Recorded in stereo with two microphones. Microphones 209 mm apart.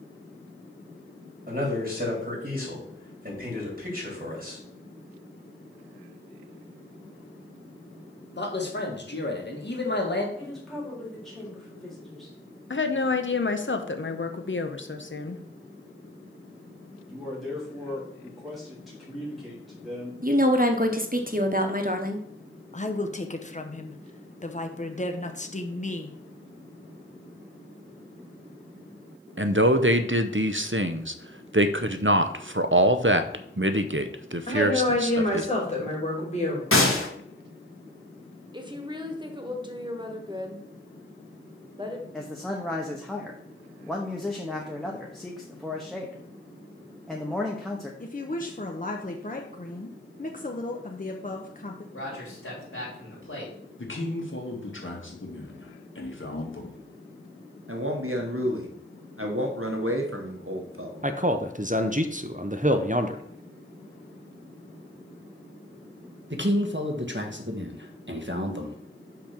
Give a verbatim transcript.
Another set up her easel and painted a picture for us. Thoughtless friends jeer at it, and even my land... It was probably the chamber for visitors. I had no idea myself that my work would be over so soon. You are therefore requested to communicate to them... You know what I'm going to speak to you about, my darling. I will take it from him. The viper dare not sting me. And though they did these things, they could not, for all that, mitigate the fierceness of I had no idea myself that my work would be over. If you really think it will do your mother good, let it... As the sun rises higher, one musician after another seeks the forest shade. And the morning concert... If you wish for a lively bright green, mix a little of the above comp... Roger stepped back from the plate. The king followed the tracks of the men, and he found them. I won't be unruly. I won't run away from you, old fellow. I call that the Zanjitsu on the hill yonder. The king followed the tracks of the men, and he found them.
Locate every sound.
1.5 s a man speaking: 40° right (ahead or behind), 3 m
8.4 s a man speaking: 55° left (ahead or behind), 1.9 m
10.4 s a woman speaking: centre (ahead or behind), 3.5 m
12.7 s a woman speaking: 60° left (ahead or behind), 0.9 m
17.1 s a man speaking: centre (ahead or behind), 3.5 m
20.2 s a woman speaking: 40° right (ahead or behind), 1.0 m
22.7 s a woman speaking: 35° left (ahead or behind), 1.0 m
29.4 s a man speaking: 65° right (ahead or behind), 0.7 m
34.5 s a woman speaking: 30° left (ahead or behind), 3 m
36.7 s a gunshot: 75° left (ahead or behind), 2.0 m
38.5 s a woman speaking: 20° right (ahead or behind), 1.2 m
42.1 s a man speaking: centre (ahead or behind), 0.9 m
48.0 s a woman speaking: 40° left (ahead or behind), 0.9 m
51.9 s a man speaking: 75° left (ahead or behind), 3.5 m
53.8 s a man speaking: 65° left (ahead or behind), 1.9 m
57.7 s a man speaking: 80° right, 1.2 m
61.0 s a man speaking: 35° right (ahead or behind), 0.6 m
66.3 s a man speaking: 60° right (ahead or behind), 1.4 m